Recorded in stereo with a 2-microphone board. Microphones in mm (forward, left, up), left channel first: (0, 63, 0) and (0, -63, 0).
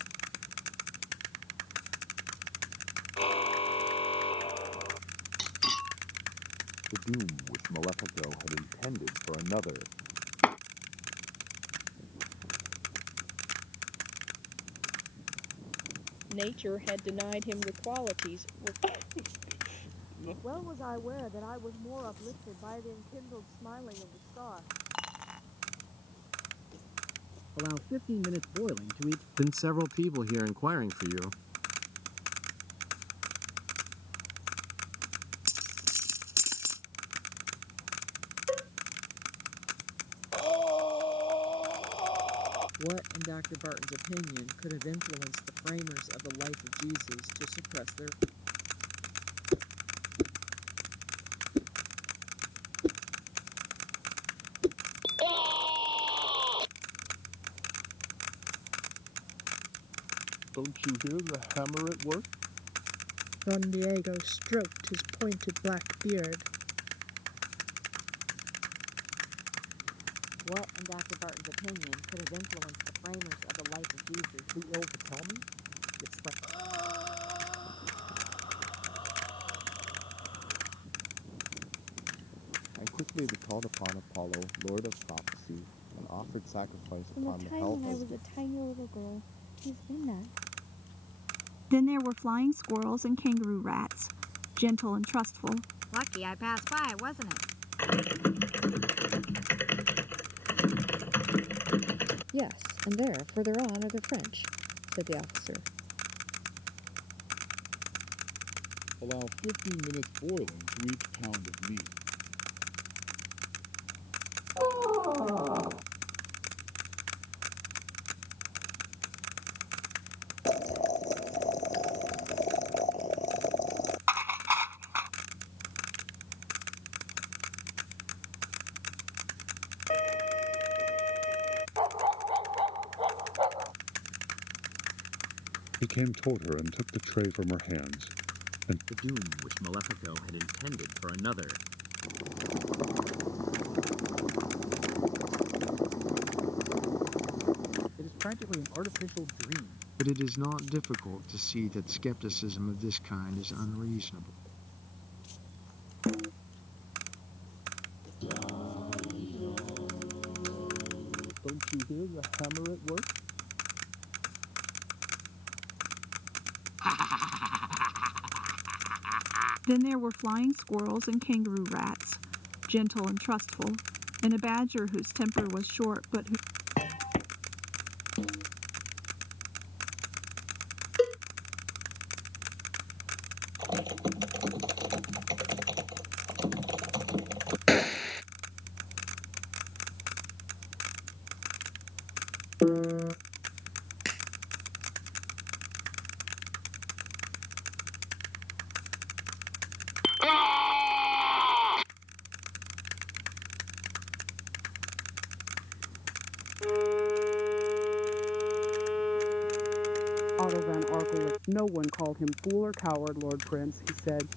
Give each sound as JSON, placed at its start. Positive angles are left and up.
{"t": 3.2, "sound": "a car horn", "side_deg": 50}
{"t": 5.4, "sound": "cutlery clinking", "side_deg": 0}
{"t": 6.9, "sound": "a man speaking", "side_deg": 80}
{"t": 10.4, "sound": "chopping", "side_deg": 15}
{"t": 16.3, "sound": "a woman speaking", "side_deg": -10}
{"t": 18.8, "sound": "crying", "side_deg": 85}
{"t": 20.4, "sound": "a woman speaking", "side_deg": 0}
{"t": 24.9, "sound": "a dropped coin", "side_deg": -10}
{"t": 27.6, "sound": "a man speaking", "side_deg": -15}
{"t": 29.4, "sound": "a man speaking", "side_deg": -30}
{"t": 35.5, "sound": "a dropped coin", "side_deg": -25}
{"t": 38.5, "sound": "a cowbell", "side_deg": -20}
{"t": 40.3, "sound": "breathing", "side_deg": 45}
{"t": 42.8, "sound": "a woman speaking", "side_deg": 30}
{"t": 48.2, "sound": "a whoosh", "side_deg": -40}
{"t": 55.0, "sound": "a scream", "side_deg": -40}
{"t": 60.5, "sound": "a man speaking", "side_deg": -15}
{"t": 63.5, "sound": "a woman speaking", "side_deg": -30}
{"t": 70.5, "sound": "a woman speaking", "side_deg": 40}
{"t": 74.5, "sound": "a man speaking", "side_deg": -20}
{"t": 76.4, "sound": "breathing", "side_deg": 45}
{"t": 82.8, "sound": "a man speaking", "side_deg": 70}
{"t": 87.2, "sound": "a woman speaking", "side_deg": 80}
{"t": 91.7, "sound": "a woman speaking", "side_deg": -20}
{"t": 95.9, "sound": "a woman speaking", "side_deg": 5}
{"t": 97.8, "sound": "typing on a keyboard", "side_deg": 20}
{"t": 102.3, "sound": "a woman speaking", "side_deg": -40}
{"t": 109.0, "sound": "a man speaking", "side_deg": 65}
{"t": 114.6, "sound": "a squeak", "side_deg": -25}
{"t": 120.5, "sound": "boiling", "side_deg": 85}
{"t": 124.1, "sound": "dishes clattering", "side_deg": -20}
{"t": 129.9, "sound": "a violin", "side_deg": 75}
{"t": 131.8, "sound": "a dog barking", "side_deg": -50}
{"t": 135.8, "sound": "a man speaking", "side_deg": 55}
{"t": 138.9, "sound": "a man speaking", "side_deg": -35}
{"t": 142.0, "sound": "boiling", "side_deg": 25}
{"t": 148.0, "sound": "a man speaking", "side_deg": 15}
{"t": 150.0, "sound": "a man speaking", "side_deg": -10}
{"t": 156.1, "sound": "a snare drum", "side_deg": -20}
{"t": 158.2, "sound": "singing", "side_deg": 50}
{"t": 161.4, "sound": "a man speaking", "side_deg": 50}
{"t": 166.8, "sound": "laughter", "side_deg": -5}
{"t": 169.7, "sound": "a woman speaking", "side_deg": -15}
{"t": 175.4, "sound": "a drawer", "side_deg": 70}
{"t": 176.8, "sound": "a thud", "side_deg": 85}
{"t": 178.2, "sound": "a snare drum", "side_deg": 50}
{"t": 181.0, "sound": "a cowbell", "side_deg": 0}
{"t": 183.6, "sound": "typing on a keyboard", "side_deg": -35}
{"t": 187.7, "sound": "a gunshot", "side_deg": 0}
{"t": 192.6, "sound": "a piano", "side_deg": -5}
{"t": 194.1, "sound": "a crack", "side_deg": 0}
{"t": 200.0, "sound": "a scream", "side_deg": -5}
{"t": 206.6, "sound": "a violin", "side_deg": -5}
{"t": 210.4, "sound": "a woman speaking", "side_deg": 15}